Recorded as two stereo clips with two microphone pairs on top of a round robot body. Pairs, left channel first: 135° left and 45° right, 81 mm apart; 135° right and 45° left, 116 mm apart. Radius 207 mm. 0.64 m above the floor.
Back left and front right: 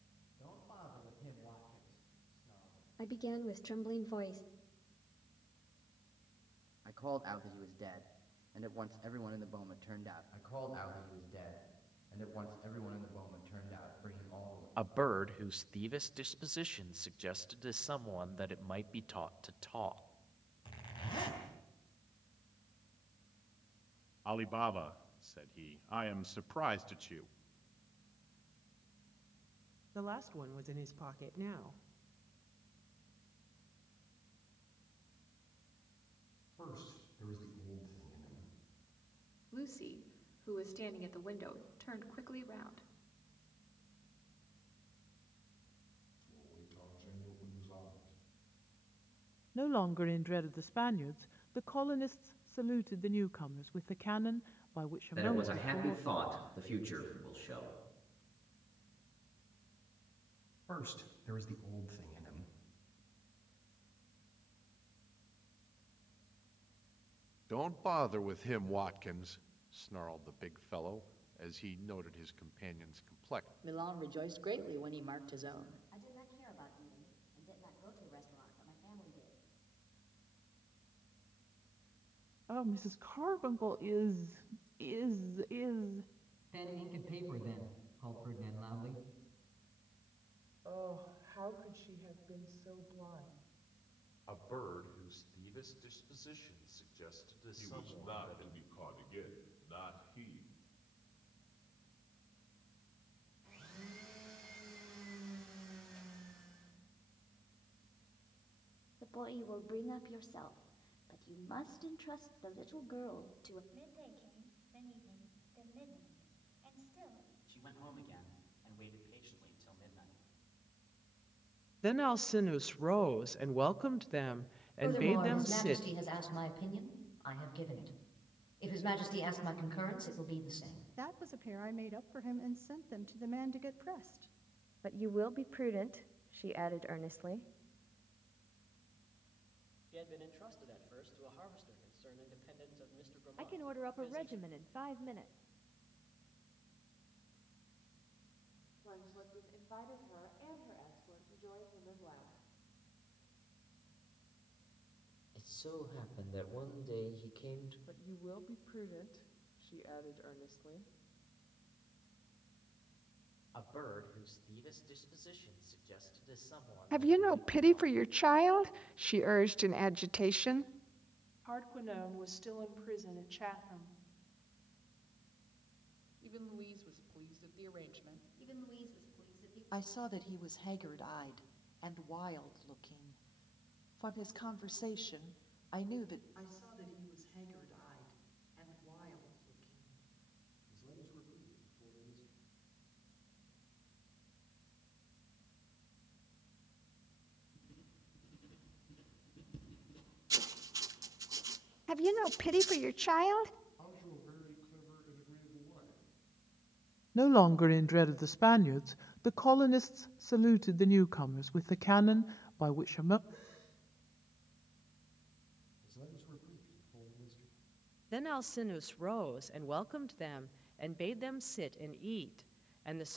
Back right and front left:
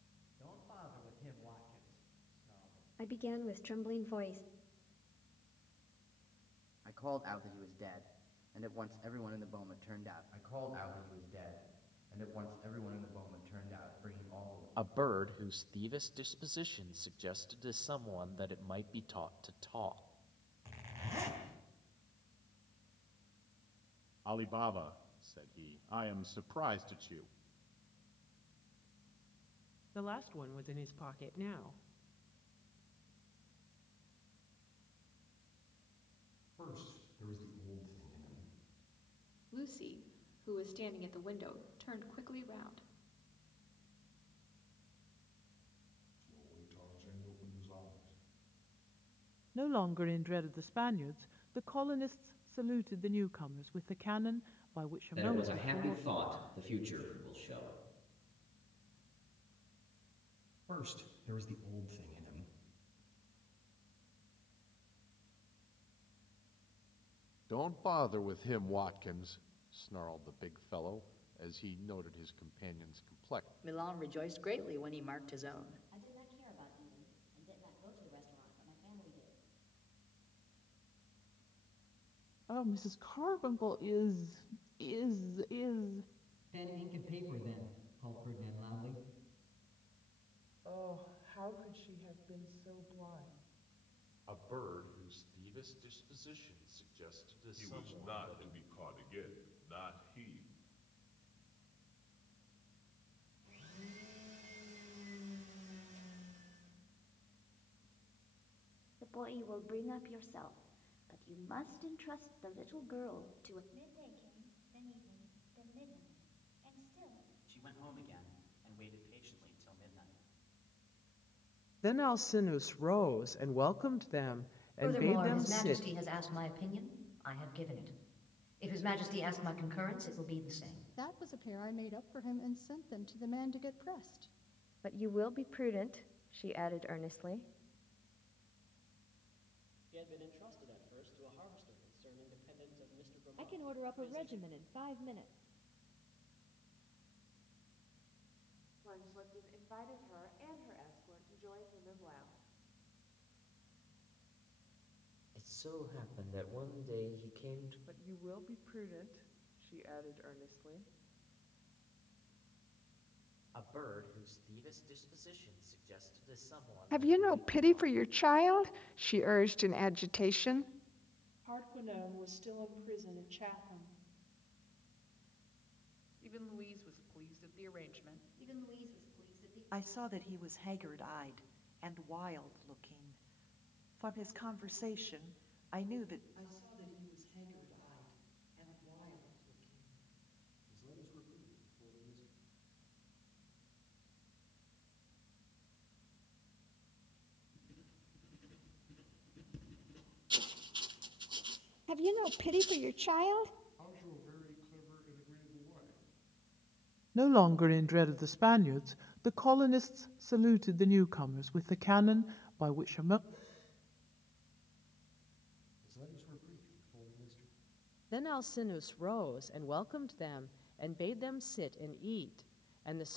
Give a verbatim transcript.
Don't bother with him, Watkins. No. I began with trembling voice. I called out that he was dead, and at once everyone in the boma turned out. I called out that he was dead, and at once everyone in the boma turned out, bringing all... A bird whose thievish disposition suggested to someone that it might be taught to talk. Ali Baba, said he, I am surprised at you. The last one was in his pocket now. First, there was the old thing in him. Lucy, who was standing at the window, turned quickly round. Slowly Tarzan opened his eyes. No longer in dread of the Spaniards, the colonists saluted the newcomers with the cannon by which a that it was a happy thought, the future will show. First, there was the old thing in him. Don't bother with him, Watkins, snarled the big fellow, as he noted his companion's complexion. Milan rejoiced greatly when he marked his own. I did not care about eating, and did not go to the restaurant, but my family did. Oh, Missus Carbuncle is, is, is... Pen, ink, and paper, then, called Ferdinand loudly. Oh, how could she have been so blind? A bird whose thievish disposition suggested to someone... He was not to be caught again, not he. The boy you will bring up yourself, but you must entrust the little girl to a... Midday came, then evening, then midnight, and still... She went home again and waited patiently till midnight. Then Alcinous rose and welcomed them and bade them His sit. His Majesty has asked my opinion, I have given it. If His Majesty asks my concurrence, it will be the same. That was a pair I made up for him and sent them to the man to get pressed. But you will be prudent, she added earnestly. He had been entrusted at first to a harvester concerned in dependence of Mister Grammont. I can order up a regiment in five minutes. Slugs invited her and her escort to join him as well. It so happened that one day he came to... But you will be prudent, she added earnestly. A bird whose thievish disposition suggested to someone... Have you no pity for your child? She urged in agitation. Hardquanonne was still in prison at Chatham. Even Louise was pleased at the arrangement. Even Louise was pleased at the... I saw that he was haggard-eyed and wild-looking. From his conversation, I knew that... I saw that he was haggard-eyed and wild-looking. His letters were brief, full of mystery. Have you no pity for your child? Also a very clever and agreeable wife. No longer in dread of the Spaniards, the colonists saluted the newcomers with the cannon by which a... Mo His letters were brief and full of mystery. Then Alcinous rose and welcomed them and bade them sit and eat, and the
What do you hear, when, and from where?
0.4 s a man speaking: 140° left, 4.5 m
3.0 s a woman speaking: 160° left, 1.9 m
6.8 s a man speaking: 20° right, 1.4 m
10.3 s a man speaking: 110° left, 5 m
14.8 s a man speaking: 25° left, 1.2 m
20.6 s a zipper: 110° left, 4.5 m
24.2 s a man speaking: 30° left, 1.0 m
29.9 s a woman speaking: 75° right, 1.3 m
36.6 s a man speaking: 170° left, 6.5 m
39.5 s a woman speaking: 175° right, 3 m
46.2 s a man speaking: 155° left, 7.5 m
49.5 s a woman speaking: 120° left, 0.5 m
55.1 s a man speaking: 75° left, 9 m
60.7 s a man speaking: 70° left, 5.5 m
67.5 s a man speaking: 135° right, 0.9 m
73.6 s a man speaking: 45° right, 2.5 m
75.9 s a woman speaking: 85° left, 5.5 m
82.5 s a woman speaking: 100° right, 0.7 m
86.5 s a man speaking: 25° left, 5 m
90.7 s a woman speaking: 5° left, 4 m
94.3 s a man speaking: 100° left, 4 m
97.6 s a man speaking: 145° left, 4 m
103.4 s a blender: 50° left, 4 m
109.0 s a woman speaking: 155° left, 2.5 m
113.7 s a woman speaking: 40° left, 5.5 m
117.5 s a man speaking: 160° left, 6.5 m
121.8 s a woman speaking: 145° right, 1.0 m
124.8 s a woman speaking: 145° left, 5 m
131.0 s a woman speaking: 100° right, 1.1 m
134.8 s a woman speaking: 85° right, 1.1 m
139.9 s a man speaking: 35° left, 4.5 m
143.4 s a woman speaking: 20° left, 0.8 m
148.8 s a woman speaking: 140° left, 3.5 m
155.3 s a man speaking: 115° left, 3 m
157.9 s a woman speaking: 125° left, 1.6 m
163.5 s a man speaking: 110° left, 3.5 m
166.9 s a woman speaking: 100° right, 0.8 m
171.4 s a woman speaking: 40° left, 2.5 m
176.2 s a woman speaking: 60° right, 2 m
178.4 s a woman speaking: 115° left, 6.5 m
179.7 s a woman speaking: 120° left, 1.3 m
186.3 s a woman speaking: 60° left, 9.5 m
190.7 s a man speaking: 160° left, 9 m
197.6 s writing: 140° left, 6 m
200.3 s writing: 5° right, 1.0 m
201.9 s a woman speaking: 50° left, 0.8 m
203.8 s a man speaking: 140° left, 7.5 m
207.2 s a woman speaking: 110° left, 0.6 m
213.3 s a gasp: 75° left, 8.5 m
215.8 s a man speaking: 140° left, 4.5 m
218.1 s a woman speaking: 135° right, 0.7 m